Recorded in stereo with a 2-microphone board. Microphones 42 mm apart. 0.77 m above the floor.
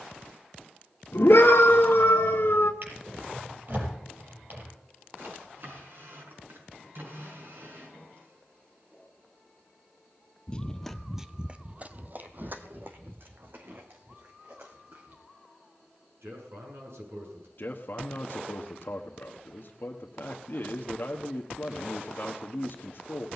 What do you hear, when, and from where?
1.1 s a scream: 70° left (ahead or behind), 2 m; by 2.7 s 60° left (ahead or behind), 1.3 m
2.8 s a drawer: 50° right (ahead or behind), 6 m
5.2 s a drawer: 65° right (ahead or behind), 6 m
10.5 s running footsteps: 25° left (ahead or behind), 0.9 m; by 15.2 s 60° right (ahead or behind), 3.5 m
16.2 s a man speaking: 85° right, 7 m
17.6 s a man speaking: 50° left (ahead or behind), 1.2 m